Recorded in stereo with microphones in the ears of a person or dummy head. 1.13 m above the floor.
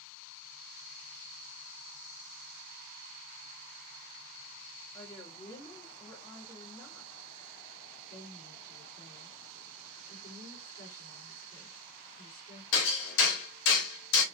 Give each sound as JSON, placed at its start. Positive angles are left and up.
{"t": 4.9, "sound": "a woman speaking", "side_deg": 25, "distance_m": 2.0}
{"t": 8.1, "sound": "a woman speaking", "side_deg": 50, "distance_m": 3.0}
{"t": 12.7, "sound": "hammering", "side_deg": 75, "distance_m": 1.7}